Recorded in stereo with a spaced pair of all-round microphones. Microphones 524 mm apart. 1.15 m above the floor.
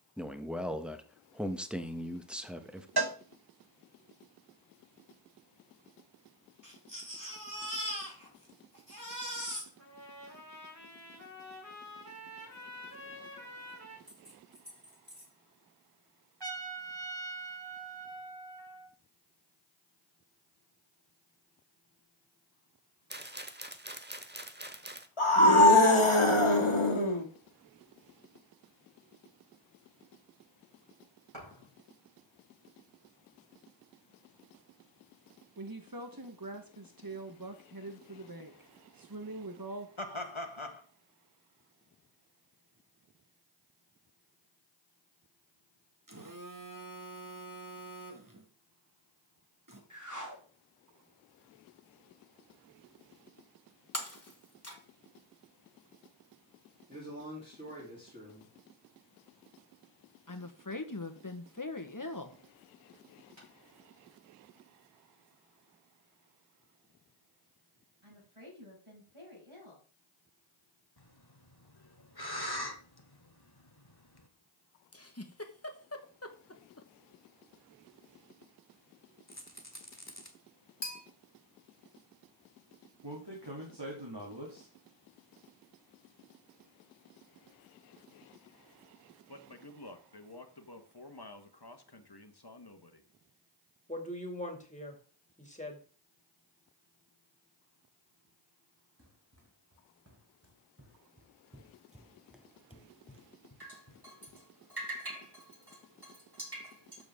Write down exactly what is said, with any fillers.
knowing well that homestaying youths have every When he felt him grasp his tail, Buck headed for the bank, swimming with all... It was a long story, Mister I'm afraid you have been very ill. You have been very ill. Won't they come inside the Nautilus? But by good luck, they walked about four miles across country and saw nobody. What do you want here? He said.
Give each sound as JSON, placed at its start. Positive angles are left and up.
{"t": 0.2, "sound": "a man speaking", "side_deg": 0, "distance_m": 1.0}
{"t": 3.0, "sound": "a cowbell", "side_deg": -50, "distance_m": 0.9}
{"t": 6.6, "sound": "a baby crying", "side_deg": -40, "distance_m": 4.5}
{"t": 9.8, "sound": "a trumpet", "side_deg": -30, "distance_m": 4.0}
{"t": 14.1, "sound": "keys jangling", "side_deg": -30, "distance_m": 5.5}
{"t": 16.4, "sound": "a trumpet", "side_deg": -55, "distance_m": 1.6}
{"t": 23.1, "sound": "a rattle", "side_deg": -20, "distance_m": 0.9}
{"t": 25.2, "sound": "a scream", "side_deg": 75, "distance_m": 2.5}
{"t": 31.3, "sound": "a thud", "side_deg": -65, "distance_m": 7.5}
{"t": 35.6, "sound": "a woman speaking", "side_deg": -45, "distance_m": 1.1}
{"t": 40.0, "sound": "laughter", "side_deg": 70, "distance_m": 1.5}
{"t": 46.1, "sound": "a phone buzzing", "side_deg": -40, "distance_m": 1.7}
{"t": 49.9, "sound": "a whoosh", "side_deg": -35, "distance_m": 2.0}
{"t": 53.9, "sound": "breaking glass", "side_deg": 30, "distance_m": 1.6}
{"t": 56.9, "sound": "a man speaking", "side_deg": -20, "distance_m": 3.0}
{"t": 60.3, "sound": "a woman speaking", "side_deg": 40, "distance_m": 1.2}
{"t": 63.4, "sound": "tapping", "side_deg": -55, "distance_m": 7.0}
{"t": 68.0, "sound": "a woman speaking", "side_deg": -75, "distance_m": 6.5}
{"t": 71.0, "sound": "breathing", "side_deg": 50, "distance_m": 1.3}
{"t": 74.9, "sound": "a giggle", "side_deg": 30, "distance_m": 1.2}
{"t": 79.3, "sound": "a rattle", "side_deg": 35, "distance_m": 2.0}
{"t": 80.8, "sound": "a bell", "side_deg": 25, "distance_m": 2.0}
{"t": 83.0, "sound": "a man speaking", "side_deg": -55, "distance_m": 2.5}
{"t": 89.3, "sound": "a man speaking", "side_deg": 50, "distance_m": 1.3}
{"t": 93.9, "sound": "a woman speaking", "side_deg": 15, "distance_m": 2.0}
{"t": 99.0, "sound": "running footsteps", "side_deg": -30, "distance_m": 4.5}
{"t": 103.6, "sound": "dripping", "side_deg": -50, "distance_m": 7.0}